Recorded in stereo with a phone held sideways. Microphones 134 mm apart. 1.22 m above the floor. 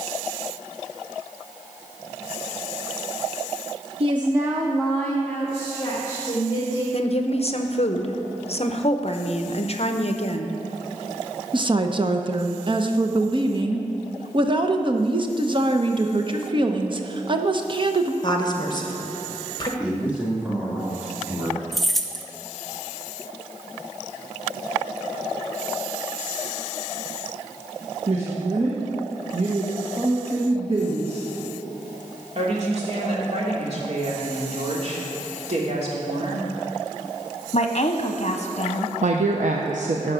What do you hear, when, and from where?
4.0 s a woman speaking: 45° right (ahead or behind), 0.6 m; by 6.8 s 30° left (ahead or behind), 2.5 m
6.9 s a woman speaking: 50° left (ahead or behind), 0.7 m
11.5 s a woman speaking: 40° right (ahead or behind), 0.8 m
18.2 s a woman speaking: 30° left (ahead or behind), 1.3 m
19.8 s a man speaking: 10° right (ahead or behind), 2.5 m
21.7 s keys jangling: centre (ahead or behind), 0.7 m
28.1 s a man speaking: 45° right (ahead or behind), 1.4 m
32.4 s a woman speaking: 50° right (ahead or behind), 2.5 m
37.5 s a woman speaking: 50° left (ahead or behind), 0.8 m
39.0 s a woman speaking: 65° right (ahead or behind), 0.7 m